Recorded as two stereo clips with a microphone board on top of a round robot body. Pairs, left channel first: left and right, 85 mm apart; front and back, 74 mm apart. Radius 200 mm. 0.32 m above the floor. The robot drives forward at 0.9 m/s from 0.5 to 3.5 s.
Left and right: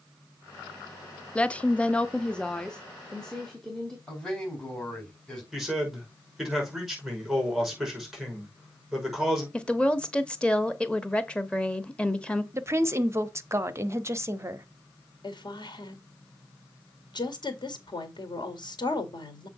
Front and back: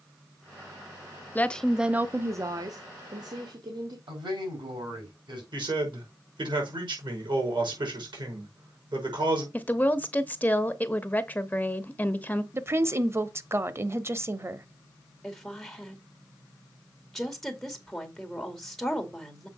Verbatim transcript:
Let him then open his eyes, and see if he can indicate. A vain glory is. He said, "It hath reached me, O auspicious king, that the cause." If the world stood still, it would retrograde and become. The prince invoked God in addressing her. If I had. Just at this point, they were all startled by a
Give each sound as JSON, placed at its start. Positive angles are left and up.
{"t": 1.4, "sound": "a woman speaking", "azimuth_deg": 30, "distance_m": 0.9}
{"t": 4.1, "sound": "a man speaking", "azimuth_deg": 170, "distance_m": 4.5}
{"t": 5.5, "sound": "a man speaking", "azimuth_deg": 180, "distance_m": 5.5}
{"t": 9.5, "sound": "a woman speaking", "azimuth_deg": 30, "distance_m": 1.4}
{"t": 12.5, "sound": "a woman speaking", "azimuth_deg": -140, "distance_m": 1.1}
{"t": 15.2, "sound": "a woman speaking", "azimuth_deg": 85, "distance_m": 2.0}